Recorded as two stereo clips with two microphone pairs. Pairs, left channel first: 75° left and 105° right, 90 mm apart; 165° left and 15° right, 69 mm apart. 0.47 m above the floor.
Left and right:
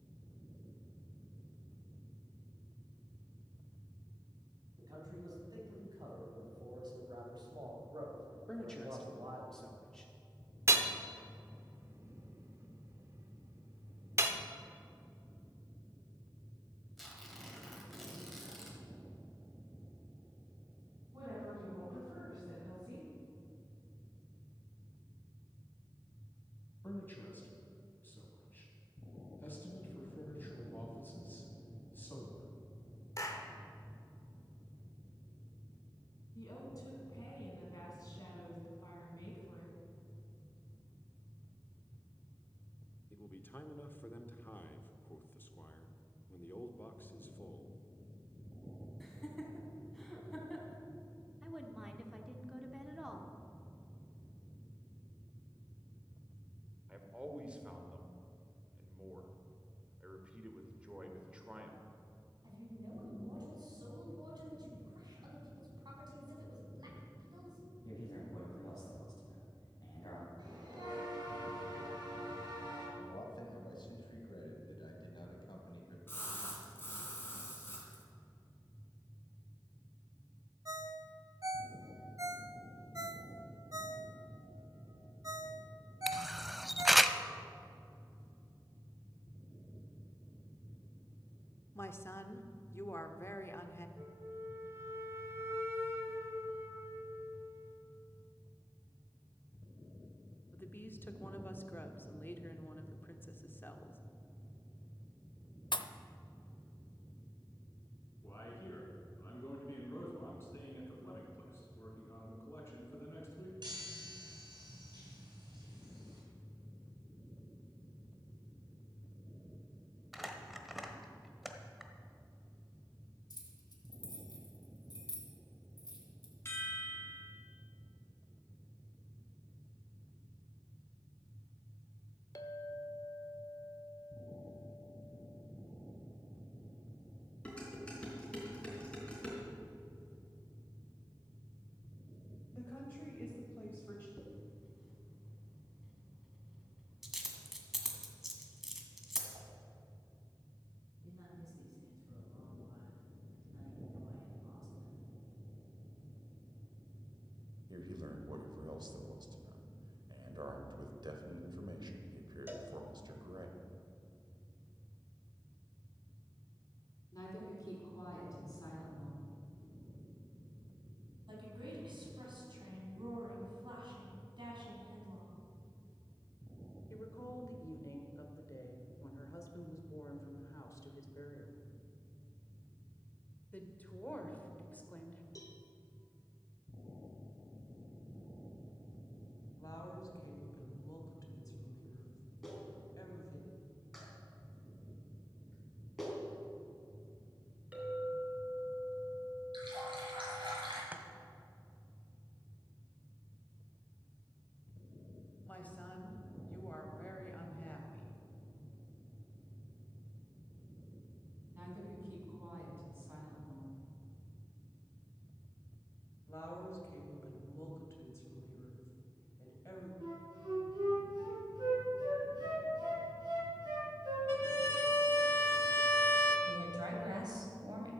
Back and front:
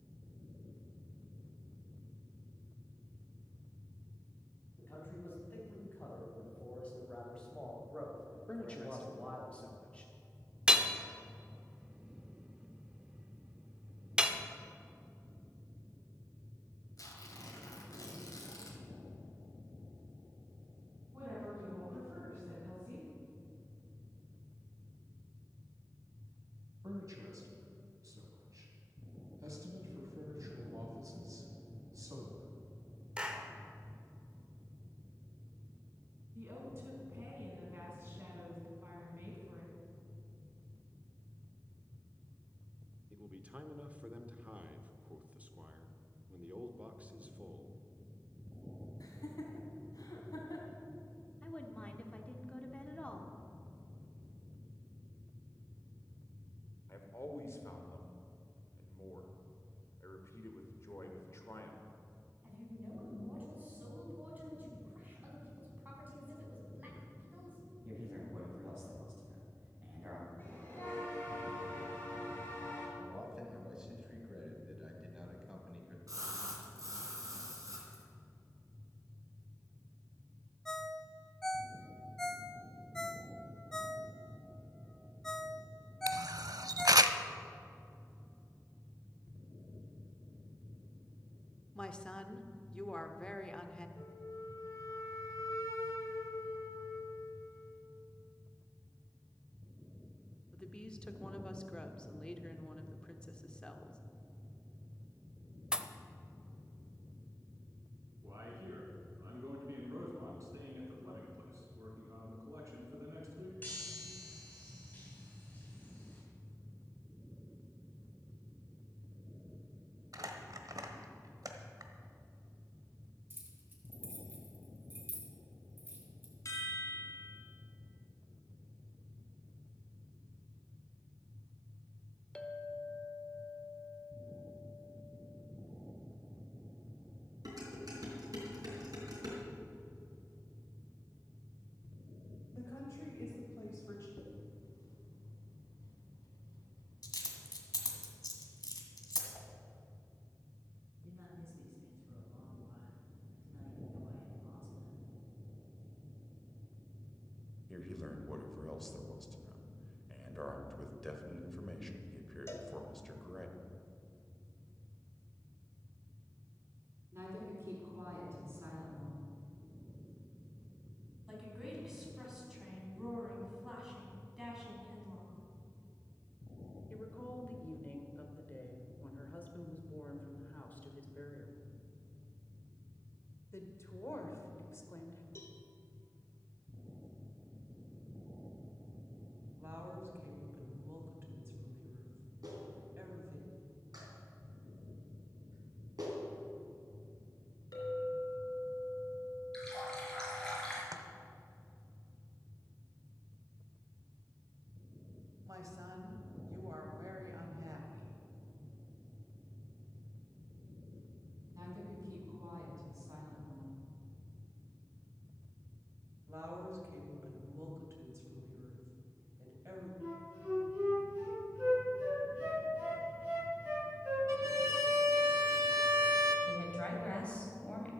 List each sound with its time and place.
4.8 s a man speaking: 140° right, 4.5 m; by 9.5 s 90° right, 2.5 m
8.5 s a man speaking: 140° left, 1.4 m
10.7 s hammering: 85° right, 1.0 m
17.0 s tearing paper: 160° left, 3 m
21.1 s a woman speaking: 70° right, 5 m
26.8 s a man speaking: 5° left, 3 m
33.2 s a clap: 50° left, 1.3 m
36.4 s a woman speaking: 30° left, 4 m
43.1 s a man speaking: 30° left, 1.0 m
49.0 s laughter: 160° left, 3.5 m
51.4 s a woman speaking: straight behind, 1.2 m
56.9 s a man speaking: straight behind, 1.6 m
62.4 s a woman speaking: 80° right, 4.5 m
67.8 s a man speaking: 30° left, 2.5 m
70.4 s a bell: 135° right, 5 m
73.0 s a man speaking: 60° left, 2.5 m
76.1 s a splash: 10° left, 3 m
80.7 s a ringtone: 115° right, 0.9 m
86.1 s a camera shutter: 20° right, 0.5 m
91.8 s a woman speaking: 95° left, 0.8 m
94.0 s a flute: 165° right, 1.6 m
100.5 s a woman speaking: 100° left, 1.0 m
105.7 s a pop: 60° left, 0.6 m
108.2 s a man speaking: 15° left, 4 m
113.6 s a chime: 130° right, 6 m
120.1 s crumpling: 20° right, 1.3 m
123.3 s keys jangling: 40° left, 3 m
126.5 s a chime: 130° left, 3.5 m
132.3 s a clink: 95° left, 1.0 m
137.4 s dishes clattering: 5° right, 4 m
142.5 s a woman speaking: 135° left, 1.9 m
144.2 s a dropped coin: 165° left, 1.8 m
149.3 s a whoosh: 95° right, 1.6 m
151.0 s a man speaking: 65° right, 5 m
157.7 s a man speaking: 110° right, 1.6 m
162.5 s a cowbell: 165° right, 1.4 m
167.1 s a woman speaking: 30° left, 5 m
171.3 s a woman speaking: 100° right, 4.5 m
176.9 s a woman speaking: 105° left, 1.3 m
183.5 s a woman speaking: 135° left, 1.6 m
185.3 s a cowbell: 120° left, 2.0 m
189.6 s a woman speaking: 30° left, 2.5 m
192.4 s a clap: 15° right, 4 m
197.7 s a clink: straight behind, 4 m
199.5 s a running tap: 115° right, 4.5 m
200.9 s chopping: 35° right, 1.0 m
205.4 s a woman speaking: 5° left, 2.5 m
211.5 s a woman speaking: 45° right, 4.5 m
216.3 s a woman speaking: 20° left, 2.5 m
220.0 s a flute: 85° right, 5.5 m
224.3 s a violin: 15° left, 2 m
226.5 s a woman speaking: 130° right, 3 m